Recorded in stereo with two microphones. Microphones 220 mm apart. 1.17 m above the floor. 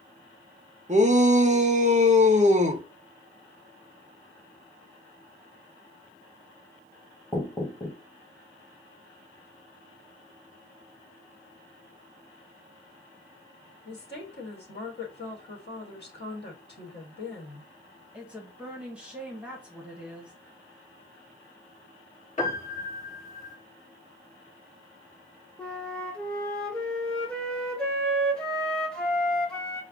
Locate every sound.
0.9 s a shout: 35° right (ahead or behind), 0.6 m
7.3 s knocking: 10° left (ahead or behind), 1.7 m
13.8 s a woman speaking: 50° left (ahead or behind), 1.6 m
18.1 s a woman speaking: 5° right (ahead or behind), 1.1 m
22.4 s a piano: 35° left (ahead or behind), 1.8 m
25.6 s a flute: 5° left (ahead or behind), 0.9 m